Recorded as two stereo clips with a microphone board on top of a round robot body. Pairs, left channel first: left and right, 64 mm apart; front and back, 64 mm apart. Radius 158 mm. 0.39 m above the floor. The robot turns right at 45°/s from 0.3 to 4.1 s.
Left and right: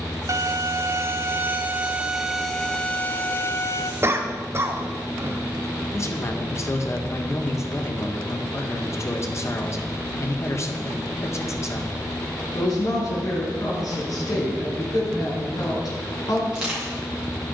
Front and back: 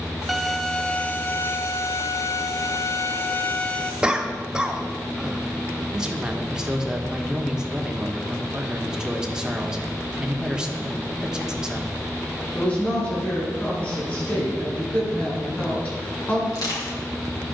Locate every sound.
0.3 s a violin: 90° right, 1.1 m; by 3.9 s 70° left, 1.1 m
4.0 s a cough: 110° right, 1.8 m
5.9 s a man speaking: 105° left, 1.9 m
12.6 s a woman speaking: 70° left, 5 m
16.5 s crushing: 10° right, 6 m